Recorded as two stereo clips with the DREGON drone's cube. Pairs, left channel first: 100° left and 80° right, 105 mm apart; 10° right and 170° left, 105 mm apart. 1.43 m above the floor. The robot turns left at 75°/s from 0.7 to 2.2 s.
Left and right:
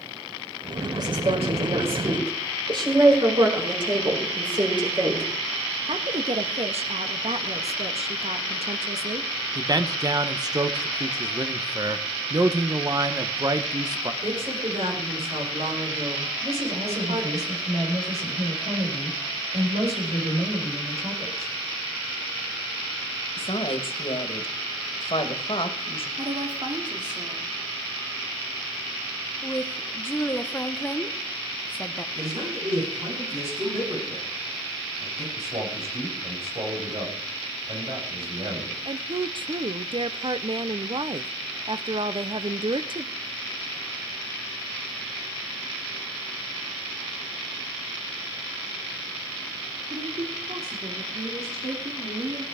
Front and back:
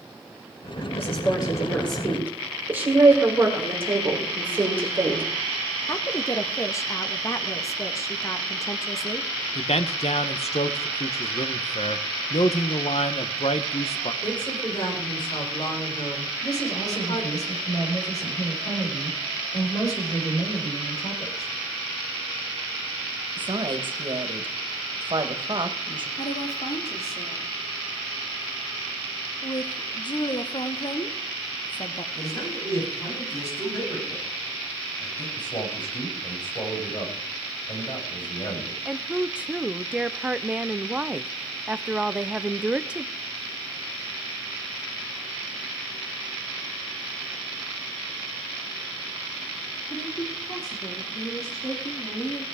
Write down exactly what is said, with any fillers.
Missus Thornton did not speak, but she laid her work on the table and seemed to think. How could he get a fish out with that little switch, she thought contemptuously. He bent down and stroked the creature's living fur, noting the line of bright blue spots. Dix had forgotten himself long ago. This is also the case with the magnificent uniformity and most of the divinity in the tropics. Besides, he added, five o'clock is... How do I find you, sir? With Julia Franklin? Said Becky. Is that we have planted this deliberately? I think the swamp was deep and swallowed it up. And that was the end. And who, too, dare part man and wife, after all they have endured to... Could it be possible that he was taking a real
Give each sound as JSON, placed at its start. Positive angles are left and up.
{"t": 0.9, "sound": "a woman speaking", "azimuth_deg": -25, "distance_m": 6.5}
{"t": 5.9, "sound": "a woman speaking", "azimuth_deg": -70, "distance_m": 1.5}
{"t": 9.6, "sound": "a man speaking", "azimuth_deg": -25, "distance_m": 1.1}
{"t": 14.2, "sound": "a woman speaking", "azimuth_deg": -55, "distance_m": 5.5}
{"t": 16.4, "sound": "a woman speaking", "azimuth_deg": -65, "distance_m": 5.5}
{"t": 23.4, "sound": "a woman speaking", "azimuth_deg": 130, "distance_m": 1.7}
{"t": 26.2, "sound": "a woman speaking", "azimuth_deg": -35, "distance_m": 3.0}
{"t": 29.4, "sound": "a woman speaking", "azimuth_deg": 30, "distance_m": 1.1}
{"t": 32.1, "sound": "a man speaking", "azimuth_deg": -65, "distance_m": 9.0}
{"t": 35.4, "sound": "a man speaking", "azimuth_deg": -60, "distance_m": 6.0}
{"t": 38.9, "sound": "a woman speaking", "azimuth_deg": -110, "distance_m": 0.7}
{"t": 49.9, "sound": "a woman speaking", "azimuth_deg": -65, "distance_m": 3.0}